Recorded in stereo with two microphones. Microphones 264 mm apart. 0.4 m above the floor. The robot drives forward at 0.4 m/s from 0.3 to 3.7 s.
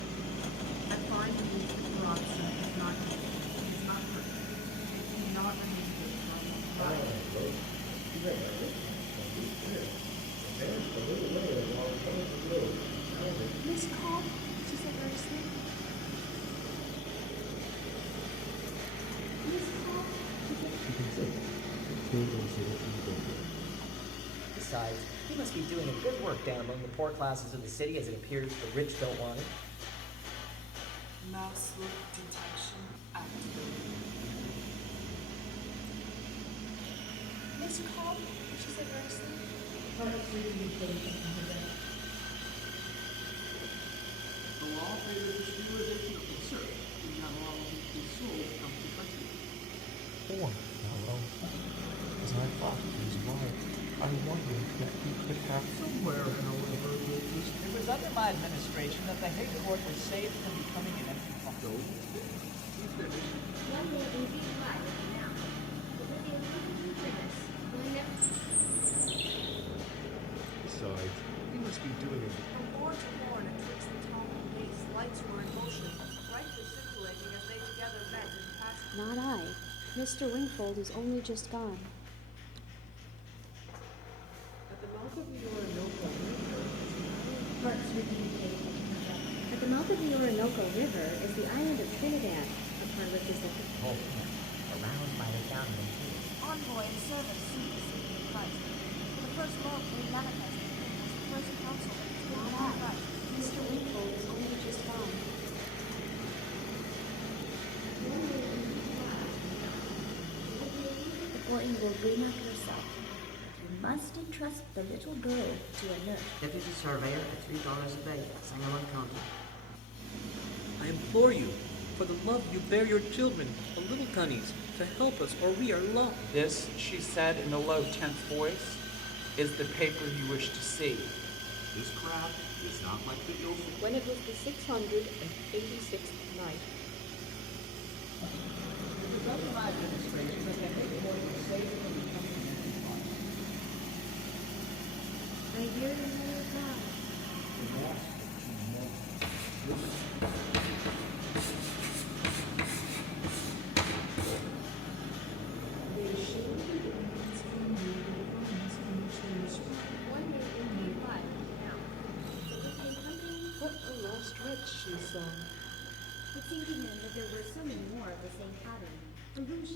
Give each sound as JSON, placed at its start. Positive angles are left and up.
{"t": 0.9, "sound": "a woman speaking", "side_deg": 55, "distance_m": 2.5}
{"t": 6.8, "sound": "a man speaking", "side_deg": -35, "distance_m": 9.5}
{"t": 13.6, "sound": "a woman speaking", "side_deg": 10, "distance_m": 1.5}
{"t": 19.4, "sound": "a woman speaking", "side_deg": 70, "distance_m": 5.5}
{"t": 20.9, "sound": "a man speaking", "side_deg": 30, "distance_m": 5.5}
{"t": 24.6, "sound": "a man speaking", "side_deg": -10, "distance_m": 1.7}
{"t": 31.2, "sound": "a woman speaking", "side_deg": -5, "distance_m": 4.0}
{"t": 37.5, "sound": "a woman speaking", "side_deg": -30, "distance_m": 1.7}
{"t": 40.0, "sound": "a woman speaking", "side_deg": -10, "distance_m": 7.5}
{"t": 44.6, "sound": "a man speaking", "side_deg": 15, "distance_m": 3.5}
{"t": 50.3, "sound": "a woman speaking", "side_deg": -20, "distance_m": 0.9}
{"t": 55.7, "sound": "a man speaking", "side_deg": 45, "distance_m": 4.0}
{"t": 57.6, "sound": "a man speaking", "side_deg": 30, "distance_m": 2.0}
{"t": 61.6, "sound": "a man speaking", "side_deg": 80, "distance_m": 9.0}
{"t": 63.7, "sound": "a woman speaking", "side_deg": 35, "distance_m": 7.5}
{"t": 68.2, "sound": "a bird", "side_deg": -25, "distance_m": 4.0}
{"t": 70.6, "sound": "a man speaking", "side_deg": -5, "distance_m": 1.4}
{"t": 72.5, "sound": "a woman speaking", "side_deg": -25, "distance_m": 1.6}
{"t": 78.9, "sound": "a woman speaking", "side_deg": 15, "distance_m": 0.8}
{"t": 84.7, "sound": "a woman speaking", "side_deg": 70, "distance_m": 6.0}
{"t": 87.6, "sound": "a woman speaking", "side_deg": 70, "distance_m": 6.0}
{"t": 89.5, "sound": "a woman speaking", "side_deg": 35, "distance_m": 1.1}
{"t": 93.7, "sound": "a man speaking", "side_deg": -15, "distance_m": 2.5}
{"t": 96.4, "sound": "a woman speaking", "side_deg": 15, "distance_m": 2.0}
{"t": 102.3, "sound": "a woman speaking", "side_deg": -5, "distance_m": 2.5}
{"t": 108.0, "sound": "a woman speaking", "side_deg": -30, "distance_m": 9.5}
{"t": 111.3, "sound": "a woman speaking", "side_deg": 40, "distance_m": 1.8}
{"t": 116.4, "sound": "a man speaking", "side_deg": 55, "distance_m": 3.0}
{"t": 120.8, "sound": "a man speaking", "side_deg": 45, "distance_m": 1.1}
{"t": 126.2, "sound": "a woman speaking", "side_deg": 0, "distance_m": 1.7}
{"t": 131.7, "sound": "a man speaking", "side_deg": 70, "distance_m": 3.5}
{"t": 133.8, "sound": "a woman speaking", "side_deg": -25, "distance_m": 0.9}
{"t": 139.0, "sound": "a man speaking", "side_deg": 80, "distance_m": 6.0}
{"t": 145.5, "sound": "a woman speaking", "side_deg": 65, "distance_m": 5.0}
{"t": 147.6, "sound": "a man speaking", "side_deg": 60, "distance_m": 7.5}
{"t": 149.2, "sound": "writing", "side_deg": 75, "distance_m": 4.5}
{"t": 155.9, "sound": "a woman speaking", "side_deg": 60, "distance_m": 4.0}
{"t": 160.1, "sound": "a woman speaking", "side_deg": 50, "distance_m": 1.3}
{"t": 163.6, "sound": "a woman speaking", "side_deg": 0, "distance_m": 2.0}
{"t": 166.3, "sound": "a woman speaking", "side_deg": 80, "distance_m": 6.5}